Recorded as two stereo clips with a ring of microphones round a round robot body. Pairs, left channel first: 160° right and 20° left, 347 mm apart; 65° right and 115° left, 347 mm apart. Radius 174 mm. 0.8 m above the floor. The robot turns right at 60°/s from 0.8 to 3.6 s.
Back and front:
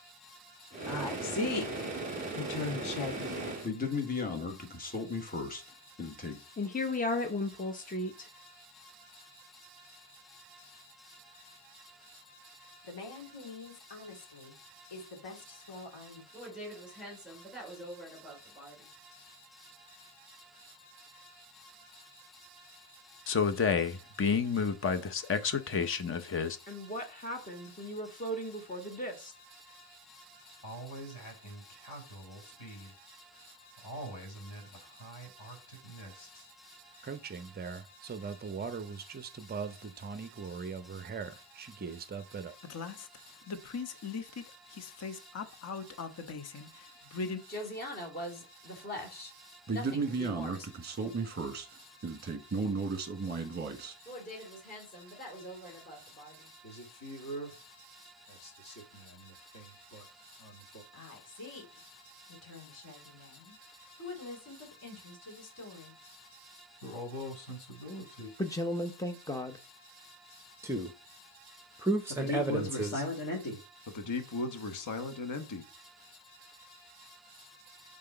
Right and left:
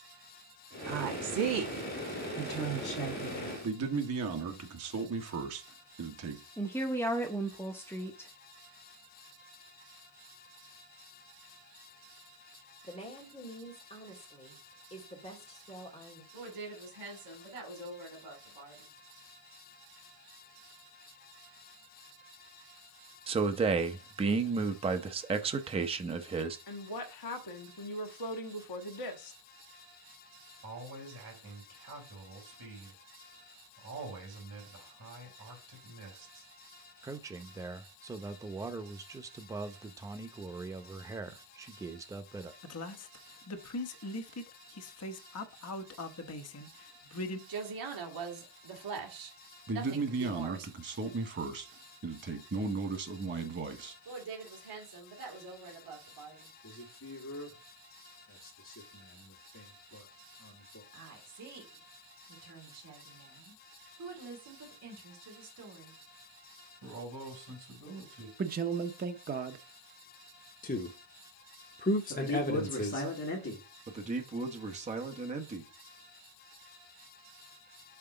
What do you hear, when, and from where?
0.9 s a woman speaking: 100° left, 1.5 m; by 3.5 s 100° right, 1.5 m
3.6 s a man speaking: 145° left, 1.3 m
6.6 s a woman speaking: 140° right, 0.7 m
12.8 s a woman speaking: 140° right, 2 m
16.3 s a woman speaking: 110° left, 3.5 m
23.3 s a man speaking: 175° left, 0.6 m
26.7 s a woman speaking: 90° right, 1.2 m
30.6 s a man speaking: 160° left, 3.5 m
37.0 s a man speaking: 40° left, 0.5 m
42.6 s a man speaking: 110° right, 0.8 m
47.5 s a woman speaking: 140° left, 2 m
49.7 s a man speaking: 70° left, 1.2 m
54.0 s a woman speaking: 135° left, 2.5 m
56.6 s a man speaking: 120° right, 2 m
60.9 s a woman speaking: 155° left, 3 m
66.8 s a man speaking: 165° left, 3.5 m
68.4 s a man speaking: 135° left, 0.7 m
70.6 s a man speaking: 50° right, 0.6 m
72.1 s a man speaking: 125° right, 1.8 m
73.9 s a man speaking: straight behind, 1.0 m